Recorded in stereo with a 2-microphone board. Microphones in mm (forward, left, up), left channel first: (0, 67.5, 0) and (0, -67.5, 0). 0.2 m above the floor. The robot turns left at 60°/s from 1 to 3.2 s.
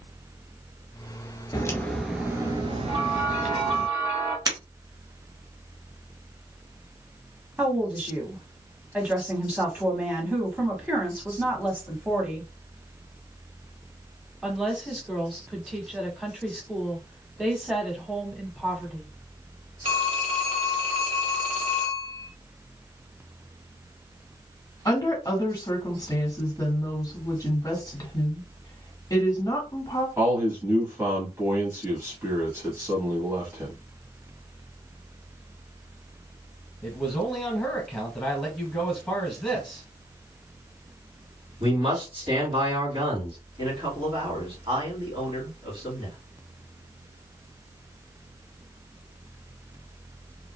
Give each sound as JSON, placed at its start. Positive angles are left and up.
{"t": 1.5, "sound": "a crack", "azimuth_deg": 30, "distance_m": 0.6}
{"t": 2.9, "sound": "a bell", "side_deg": -40, "distance_m": 2.0}
{"t": 4.5, "sound": "breaking glass", "side_deg": -30, "distance_m": 1.0}
{"t": 7.6, "sound": "a woman speaking", "side_deg": -10, "distance_m": 1.0}
{"t": 14.4, "sound": "a woman speaking", "side_deg": 0, "distance_m": 1.1}
{"t": 19.8, "sound": "a phone ringing", "side_deg": -45, "distance_m": 1.3}
{"t": 24.9, "sound": "a woman speaking", "side_deg": 25, "distance_m": 1.2}
{"t": 30.2, "sound": "a man speaking", "side_deg": -20, "distance_m": 1.0}
{"t": 36.8, "sound": "a man speaking", "side_deg": 10, "distance_m": 1.3}
{"t": 41.6, "sound": "a man speaking", "side_deg": -40, "distance_m": 2.0}
{"t": 43.6, "sound": "a man speaking", "side_deg": -40, "distance_m": 2.0}